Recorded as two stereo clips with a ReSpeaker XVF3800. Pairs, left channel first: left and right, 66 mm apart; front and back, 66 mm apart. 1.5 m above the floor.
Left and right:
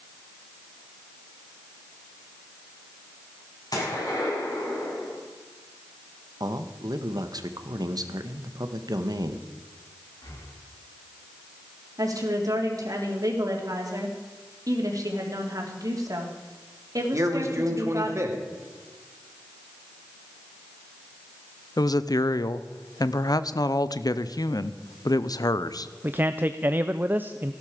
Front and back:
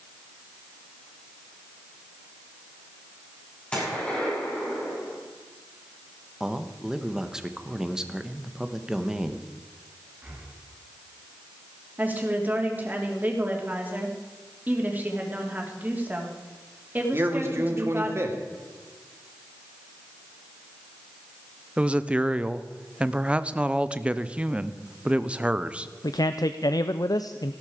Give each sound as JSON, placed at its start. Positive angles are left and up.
{"t": 3.7, "sound": "a gunshot", "azimuth_deg": 70, "distance_m": 7.5}
{"t": 6.4, "sound": "a man speaking", "azimuth_deg": -100, "distance_m": 1.3}
{"t": 10.2, "sound": "breathing", "azimuth_deg": 110, "distance_m": 2.5}
{"t": 12.0, "sound": "a woman speaking", "azimuth_deg": -115, "distance_m": 3.0}
{"t": 17.1, "sound": "a man speaking", "azimuth_deg": -130, "distance_m": 2.5}
{"t": 21.8, "sound": "a woman speaking", "azimuth_deg": 105, "distance_m": 0.6}
{"t": 26.0, "sound": "a man speaking", "azimuth_deg": -25, "distance_m": 0.5}